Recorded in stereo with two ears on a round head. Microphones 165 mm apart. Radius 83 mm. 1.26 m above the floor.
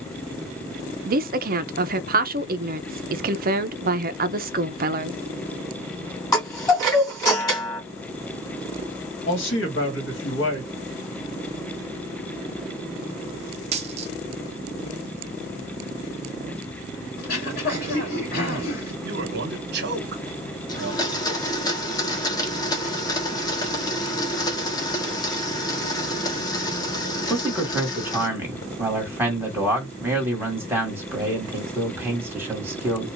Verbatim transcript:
This account of her partial ignorance is confirmed by her other schoolfellow. I'll see about it if you like. You are going to choke. Pussy prefers the charming, while our friend the dog merely runs down his prey and takes little pains to show skill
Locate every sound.
1.1 s a woman speaking: 50° right (ahead or behind), 0.5 m
6.3 s a chime: 20° left (ahead or behind), 2.5 m
9.2 s a man speaking: 70° left (ahead or behind), 1.8 m
13.7 s a dropped coin: 35° right (ahead or behind), 0.6 m
17.2 s throat clearing: 55° left (ahead or behind), 2.5 m
19.0 s a man speaking: 55° right (ahead or behind), 1.5 m
20.7 s a blender: 20° left (ahead or behind), 1.0 m
27.3 s a man speaking: 10° right (ahead or behind), 1.7 m